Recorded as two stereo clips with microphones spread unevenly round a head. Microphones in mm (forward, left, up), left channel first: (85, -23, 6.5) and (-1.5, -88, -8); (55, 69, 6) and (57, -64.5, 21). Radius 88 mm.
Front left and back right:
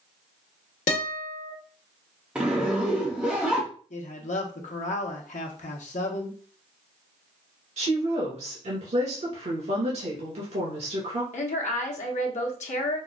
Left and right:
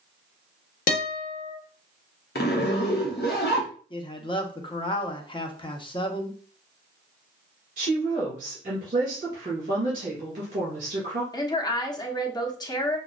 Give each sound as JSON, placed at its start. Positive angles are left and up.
{"t": 0.9, "sound": "a guitar", "azimuth_deg": 75, "distance_m": 1.2}
{"t": 2.4, "sound": "a zipper", "azimuth_deg": 130, "distance_m": 0.6}
{"t": 3.9, "sound": "a man speaking", "azimuth_deg": 45, "distance_m": 0.8}
{"t": 7.8, "sound": "a woman speaking", "azimuth_deg": -135, "distance_m": 1.8}
{"t": 11.3, "sound": "a woman speaking", "azimuth_deg": 35, "distance_m": 1.0}